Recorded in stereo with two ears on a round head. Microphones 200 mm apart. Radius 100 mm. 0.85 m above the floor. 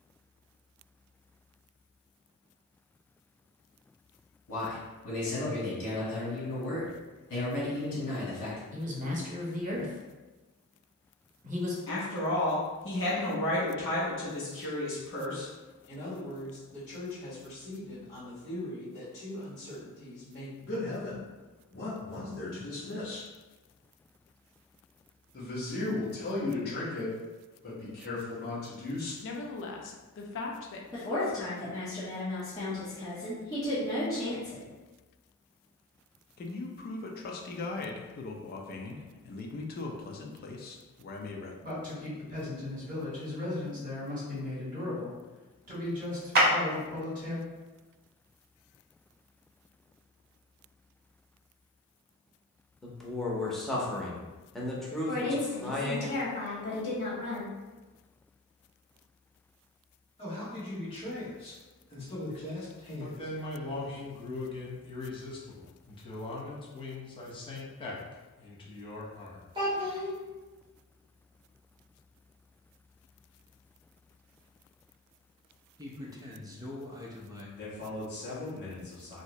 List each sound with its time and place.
4.5 s a man speaking: 65° left (ahead or behind), 1.9 m
8.7 s a man speaking: 35° right (ahead or behind), 0.9 m
11.9 s a woman speaking: 60° left (ahead or behind), 1.3 m
15.9 s a woman speaking: 35° left (ahead or behind), 1.8 m
20.6 s a man speaking: 55° left (ahead or behind), 1.4 m
25.3 s a man speaking: 45° left (ahead or behind), 1.3 m
29.2 s a woman speaking: 60° left (ahead or behind), 0.6 m
30.9 s a woman speaking: 15° left (ahead or behind), 1.0 m
36.4 s a man speaking: 45° left (ahead or behind), 0.5 m
41.6 s a man speaking: 40° right (ahead or behind), 1.9 m
46.4 s a clap: 45° right (ahead or behind), 0.7 m
52.8 s a man speaking: centre (ahead or behind), 0.7 m
55.1 s a woman speaking: 40° left (ahead or behind), 1.8 m
60.2 s a man speaking: 25° left (ahead or behind), 1.6 m
63.0 s a man speaking: 25° left (ahead or behind), 0.8 m
69.5 s a child speaking: 20° right (ahead or behind), 1.0 m
75.8 s a man speaking: 15° right (ahead or behind), 0.6 m
77.6 s a man speaking: 50° left (ahead or behind), 1.3 m